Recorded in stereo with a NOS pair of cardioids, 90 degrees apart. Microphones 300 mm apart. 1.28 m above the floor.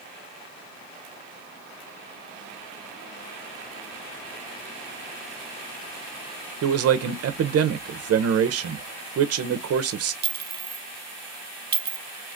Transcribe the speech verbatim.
It was like an epidemic of veneration, which in the course of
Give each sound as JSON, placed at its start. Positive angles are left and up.
{"t": 6.6, "sound": "a man speaking", "azimuth_deg": -55, "distance_m": 0.8}
{"t": 10.2, "sound": "a clink", "azimuth_deg": -35, "distance_m": 0.5}